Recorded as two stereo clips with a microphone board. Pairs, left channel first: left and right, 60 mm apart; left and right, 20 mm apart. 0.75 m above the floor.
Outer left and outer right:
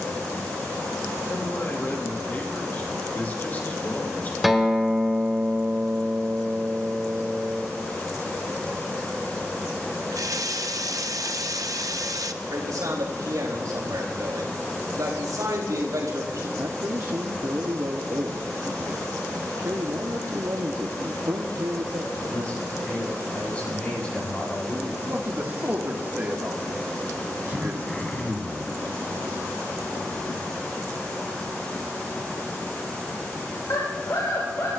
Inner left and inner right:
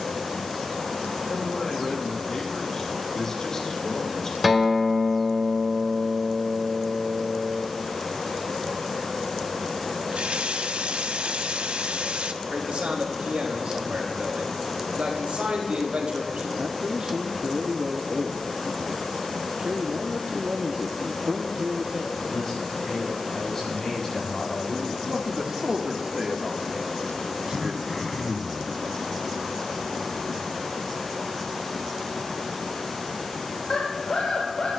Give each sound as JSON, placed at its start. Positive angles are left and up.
{"t": 1.3, "sound": "a man speaking", "side_deg": 30, "distance_m": 2.0}
{"t": 4.4, "sound": "a guitar", "side_deg": 0, "distance_m": 1.7}
{"t": 10.1, "sound": "a running tap", "side_deg": -70, "distance_m": 0.7}
{"t": 12.4, "sound": "a man speaking", "side_deg": -75, "distance_m": 4.5}
{"t": 16.6, "sound": "a man speaking", "side_deg": -50, "distance_m": 1.0}
{"t": 22.2, "sound": "a man speaking", "side_deg": 20, "distance_m": 8.0}
{"t": 25.1, "sound": "a man speaking", "side_deg": -30, "distance_m": 1.6}
{"t": 27.5, "sound": "throat clearing", "side_deg": 10, "distance_m": 1.7}
{"t": 33.7, "sound": "a scream", "side_deg": 60, "distance_m": 3.5}